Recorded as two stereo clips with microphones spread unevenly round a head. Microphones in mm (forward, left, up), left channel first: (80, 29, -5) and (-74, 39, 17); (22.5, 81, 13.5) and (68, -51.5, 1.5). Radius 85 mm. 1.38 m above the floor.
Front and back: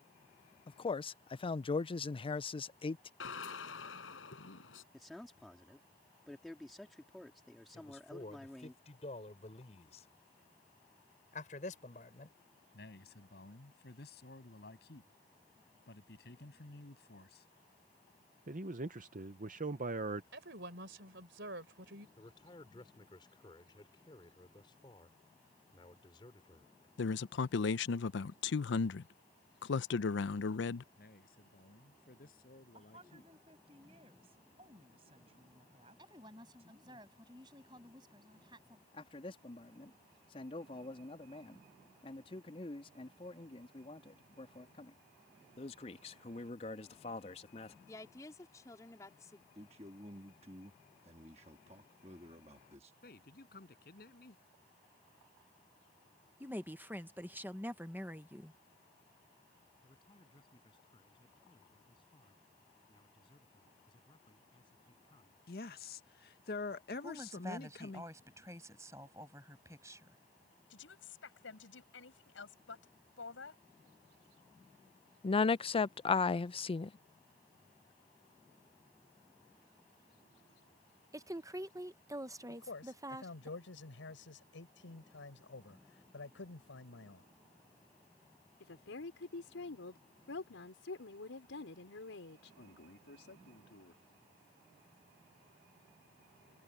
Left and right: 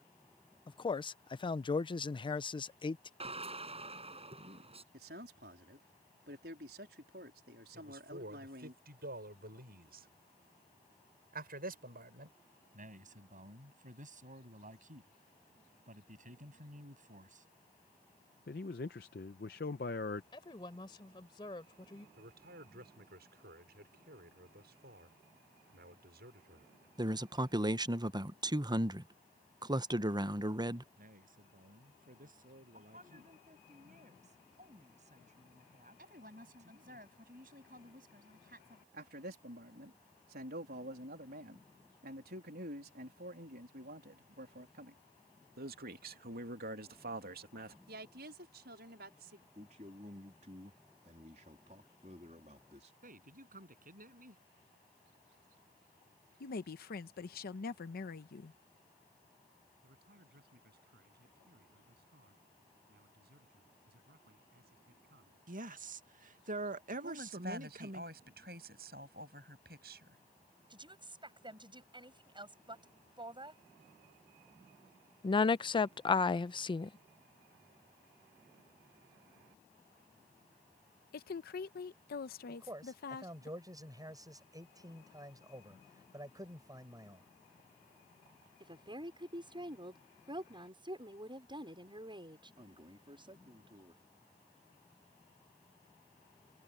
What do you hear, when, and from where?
0.7 s a man speaking: 50° left
3.2 s a drill: 25° right
4.9 s a man speaking: 95° right
7.7 s a man speaking: 60° right
11.3 s a man speaking: 55° right
12.7 s a man speaking: 40° right
18.5 s a man speaking: 140° left
20.3 s a woman speaking: 175° left
22.2 s a man speaking: 70° right
27.0 s a man speaking: 10° right
31.0 s a man speaking: 45° right
32.7 s a woman speaking: 125° right
36.0 s a woman speaking: 115° right
38.9 s a man speaking: 65° right
45.6 s a man speaking: 60° right
47.9 s a woman speaking: 80° right
49.5 s a man speaking: 125° right
53.0 s a man speaking: 45° right
56.4 s a woman speaking: 100° left
59.8 s a man speaking: 70° right
65.5 s a woman speaking: 45° right
67.0 s a woman speaking: 110° right
70.7 s a woman speaking: 15° right
75.2 s a woman speaking: 55° left
81.1 s a woman speaking: 110° left
82.5 s a man speaking: 5° right
88.6 s a woman speaking: 15° right
92.6 s a man speaking: 15° right